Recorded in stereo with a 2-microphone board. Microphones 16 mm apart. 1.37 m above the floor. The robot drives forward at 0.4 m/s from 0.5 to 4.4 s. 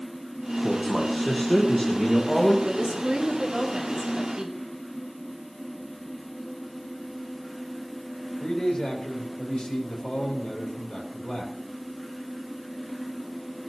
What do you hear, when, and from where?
0.6 s a man speaking: centre (ahead or behind), 1.6 m
2.6 s a woman speaking: 85° right, 3 m; by 4.6 s 70° right (ahead or behind), 3 m
8.4 s a man speaking: 50° left (ahead or behind), 4.5 m